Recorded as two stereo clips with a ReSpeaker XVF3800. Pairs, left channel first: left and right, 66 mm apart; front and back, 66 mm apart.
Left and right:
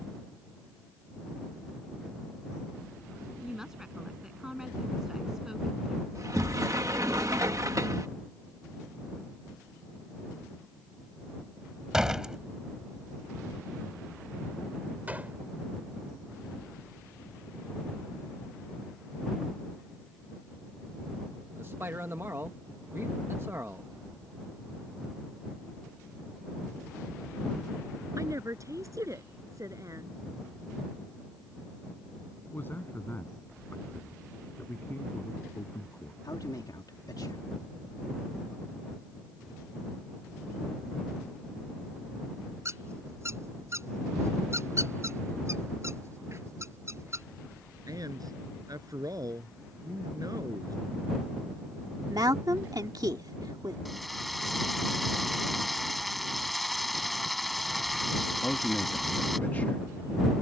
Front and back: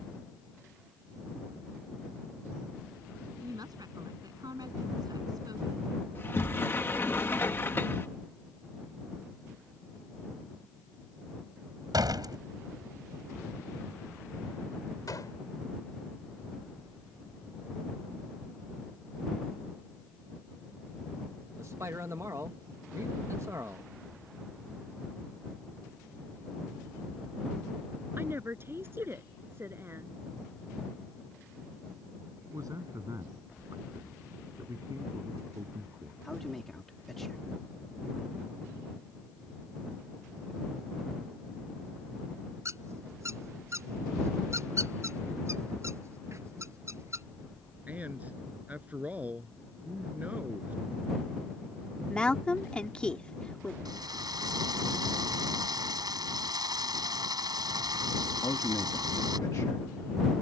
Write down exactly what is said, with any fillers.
You must recollect that Comrade Finkelstein spoke of the spider on the morrow, grief and sorrow. I never tasted it, said Anne. It was after that, I think, that we came to a little open court. How would you make out a check? And, after all, who knows? Malcolm and Keith with... How would you make out a check?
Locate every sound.
3.4 s a woman speaking: 170° right
6.2 s a sliding door: 55° right
11.9 s a door slam: 170° right
15.1 s a gunshot: 25° right
21.6 s a man speaking: 140° right
28.2 s a woman speaking: 125° right
32.4 s a man speaking: 150° left
36.2 s a man speaking: 85° left
42.6 s a squeak: 135° right
47.9 s a man speaking: 115° right
52.1 s a woman speaking: 75° right
53.9 s a drill: straight behind
58.4 s a man speaking: 30° left